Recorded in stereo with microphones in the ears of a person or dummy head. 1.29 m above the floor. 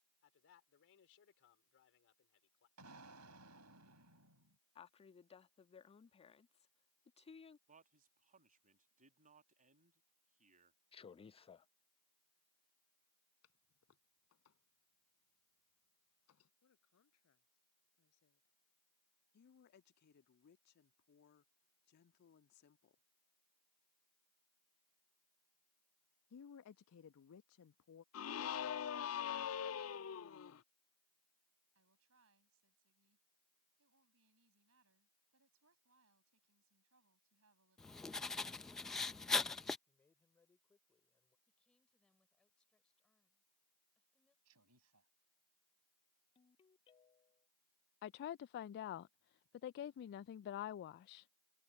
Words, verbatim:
After that, the rain is sure to come, driving up in heavy clouds. After the death of their own parents, the two young... But his punishment did not end here. Choriza. What a contrast, I say. Here we're educated rich and poor, gentle and simple. Here we're educated rich and poor. I will try, said Signy. It won't be an easy matter, but it's worthwhile taking some trouble to have a little... He made him ready quickly, and... He came to them with outstretched arms. A familiar... Choriza. I tried to find out, but they gave me nothing but eyewash.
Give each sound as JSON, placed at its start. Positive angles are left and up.
{"t": 0.2, "sound": "a man speaking", "side_deg": 75}
{"t": 2.8, "sound": "an explosion", "side_deg": -85}
{"t": 4.8, "sound": "a woman speaking", "side_deg": 30}
{"t": 7.7, "sound": "a man speaking", "side_deg": -40}
{"t": 10.9, "sound": "a man speaking", "side_deg": 25}
{"t": 13.4, "sound": "a toilet flushing", "side_deg": 85}
{"t": 16.6, "sound": "a woman speaking", "side_deg": 80}
{"t": 19.3, "sound": "a woman speaking", "side_deg": 55}
{"t": 26.3, "sound": "a woman speaking", "side_deg": 75}
{"t": 28.1, "sound": "a scream", "side_deg": 80}
{"t": 31.8, "sound": "a woman speaking", "side_deg": -75}
{"t": 37.8, "sound": "writing", "side_deg": 5}
{"t": 39.9, "sound": "a man speaking", "side_deg": 10}
{"t": 41.5, "sound": "a woman speaking", "side_deg": 5}
{"t": 44.5, "sound": "a man speaking", "side_deg": -80}
{"t": 46.4, "sound": "a ringtone", "side_deg": 30}
{"t": 48.0, "sound": "a woman speaking", "side_deg": 60}